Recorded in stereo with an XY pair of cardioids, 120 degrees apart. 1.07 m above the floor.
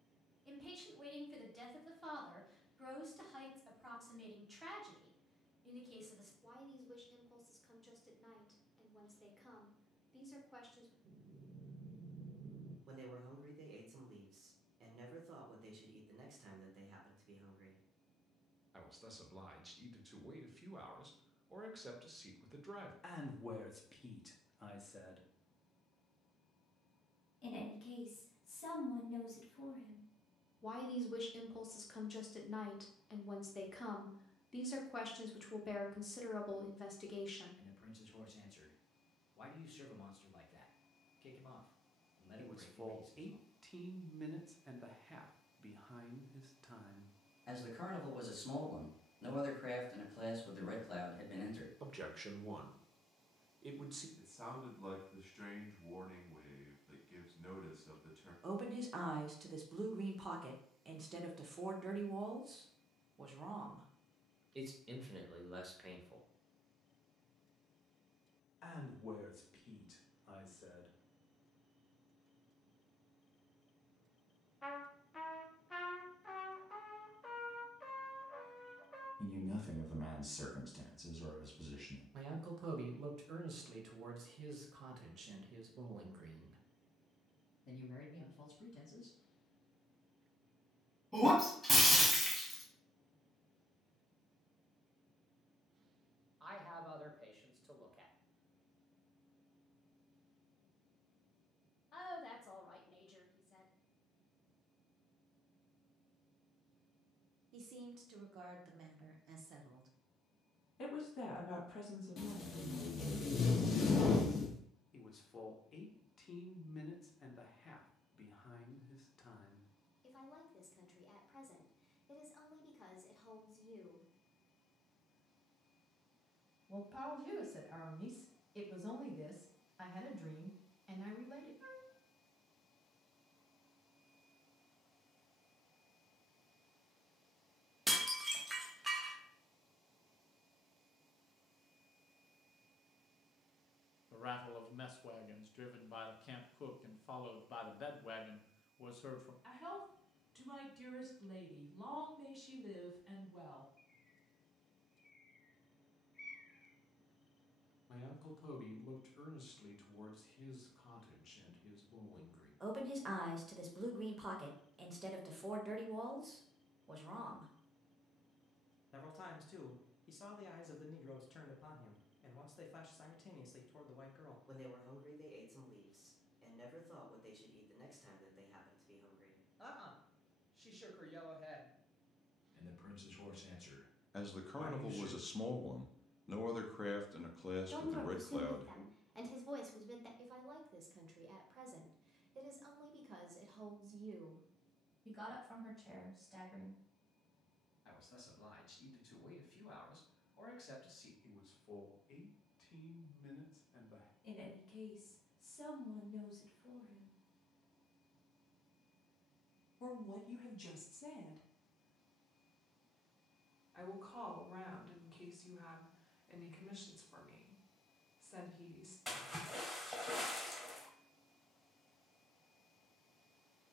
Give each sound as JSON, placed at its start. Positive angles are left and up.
{"t": 0.5, "sound": "a woman speaking", "azimuth_deg": -10, "distance_m": 0.9}
{"t": 6.4, "sound": "a woman speaking", "azimuth_deg": 5, "distance_m": 0.9}
{"t": 11.0, "sound": "breathing", "azimuth_deg": -55, "distance_m": 0.7}
{"t": 12.9, "sound": "a man speaking", "azimuth_deg": -60, "distance_m": 0.6}
{"t": 18.7, "sound": "a man speaking", "azimuth_deg": -20, "distance_m": 0.6}
{"t": 23.0, "sound": "a man speaking", "azimuth_deg": 20, "distance_m": 0.6}
{"t": 27.4, "sound": "a woman speaking", "azimuth_deg": 65, "distance_m": 1.1}
{"t": 30.6, "sound": "a woman speaking", "azimuth_deg": 25, "distance_m": 0.7}
{"t": 37.5, "sound": "a man speaking", "azimuth_deg": 50, "distance_m": 0.7}
{"t": 42.4, "sound": "a man speaking", "azimuth_deg": -10, "distance_m": 0.5}
{"t": 47.5, "sound": "a man speaking", "azimuth_deg": 25, "distance_m": 1.0}
{"t": 51.8, "sound": "a man speaking", "azimuth_deg": -35, "distance_m": 0.6}
{"t": 54.2, "sound": "a man speaking", "azimuth_deg": 0, "distance_m": 1.2}
{"t": 58.4, "sound": "a woman speaking", "azimuth_deg": -40, "distance_m": 0.5}
{"t": 64.5, "sound": "a man speaking", "azimuth_deg": -20, "distance_m": 0.7}
{"t": 68.6, "sound": "a man speaking", "azimuth_deg": 50, "distance_m": 0.9}
{"t": 74.6, "sound": "a trumpet", "azimuth_deg": 10, "distance_m": 0.5}
{"t": 79.2, "sound": "a man speaking", "azimuth_deg": 5, "distance_m": 1.2}
{"t": 82.1, "sound": "a man speaking", "azimuth_deg": -60, "distance_m": 0.7}
{"t": 87.7, "sound": "a man speaking", "azimuth_deg": 65, "distance_m": 1.1}
{"t": 91.1, "sound": "breaking glass", "azimuth_deg": 0, "distance_m": 1.2}
{"t": 96.4, "sound": "a man speaking", "azimuth_deg": -20, "distance_m": 0.7}
{"t": 101.9, "sound": "a woman speaking", "azimuth_deg": 60, "distance_m": 0.6}
{"t": 107.5, "sound": "a woman speaking", "azimuth_deg": -70, "distance_m": 0.5}
{"t": 110.8, "sound": "a woman speaking", "azimuth_deg": 60, "distance_m": 1.1}
{"t": 112.2, "sound": "tape being pulled", "azimuth_deg": 50, "distance_m": 0.6}
{"t": 114.9, "sound": "a man speaking", "azimuth_deg": 35, "distance_m": 0.7}
{"t": 120.0, "sound": "a woman speaking", "azimuth_deg": 30, "distance_m": 0.8}
{"t": 126.7, "sound": "a woman speaking", "azimuth_deg": 0, "distance_m": 1.1}
{"t": 131.6, "sound": "a flute", "azimuth_deg": -40, "distance_m": 0.8}
{"t": 137.9, "sound": "dishes clattering", "azimuth_deg": -10, "distance_m": 0.5}
{"t": 144.1, "sound": "a man speaking", "azimuth_deg": 55, "distance_m": 0.5}
{"t": 149.4, "sound": "a woman speaking", "azimuth_deg": -5, "distance_m": 1.1}
{"t": 153.8, "sound": "a bird", "azimuth_deg": 25, "distance_m": 0.6}
{"t": 157.9, "sound": "a man speaking", "azimuth_deg": 45, "distance_m": 0.7}
{"t": 162.6, "sound": "a woman speaking", "azimuth_deg": -25, "distance_m": 0.7}
{"t": 168.9, "sound": "a man speaking", "azimuth_deg": 35, "distance_m": 0.7}
{"t": 174.5, "sound": "a man speaking", "azimuth_deg": 5, "distance_m": 0.9}
{"t": 179.6, "sound": "a woman speaking", "azimuth_deg": -10, "distance_m": 0.8}
{"t": 182.5, "sound": "a man speaking", "azimuth_deg": 45, "distance_m": 0.8}
{"t": 184.1, "sound": "a man speaking", "azimuth_deg": 15, "distance_m": 0.5}
{"t": 187.7, "sound": "a woman speaking", "azimuth_deg": -10, "distance_m": 0.7}
{"t": 190.2, "sound": "a woman speaking", "azimuth_deg": -55, "distance_m": 0.7}
{"t": 195.1, "sound": "a woman speaking", "azimuth_deg": 0, "distance_m": 1.1}
{"t": 197.8, "sound": "a man speaking", "azimuth_deg": 70, "distance_m": 1.1}
{"t": 201.2, "sound": "a man speaking", "azimuth_deg": 60, "distance_m": 0.9}
{"t": 204.2, "sound": "a woman speaking", "azimuth_deg": 40, "distance_m": 0.8}
{"t": 209.8, "sound": "a woman speaking", "azimuth_deg": 65, "distance_m": 1.1}
{"t": 213.7, "sound": "a woman speaking", "azimuth_deg": 15, "distance_m": 0.9}
{"t": 219.1, "sound": "a splash", "azimuth_deg": 0, "distance_m": 1.1}